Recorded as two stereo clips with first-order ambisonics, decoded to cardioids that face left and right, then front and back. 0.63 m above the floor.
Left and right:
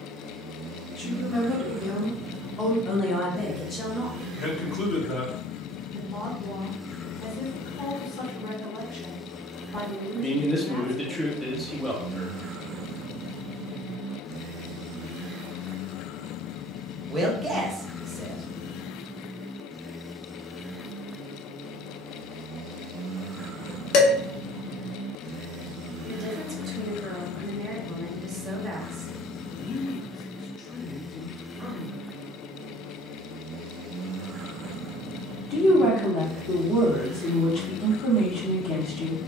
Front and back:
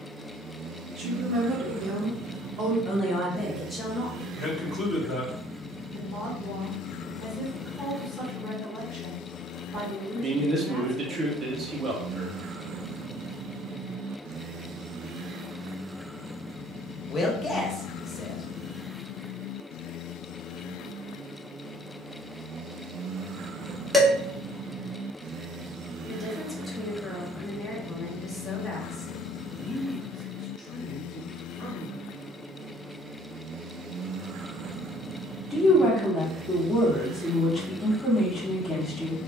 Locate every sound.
1.0 s a woman speaking: 140° left, 0.7 m
2.9 s a woman speaking: 70° left, 0.7 m
4.3 s a man speaking: 65° left, 1.4 m
5.9 s a woman speaking: 105° left, 1.3 m
10.2 s a man speaking: straight behind, 0.6 m
17.1 s a man speaking: 35° right, 0.6 m
23.9 s dishes clattering: 95° left, 0.7 m
26.1 s a woman speaking: 75° right, 0.6 m
29.5 s a man speaking: 60° left, 1.1 m
35.5 s a woman speaking: 80° left, 1.4 m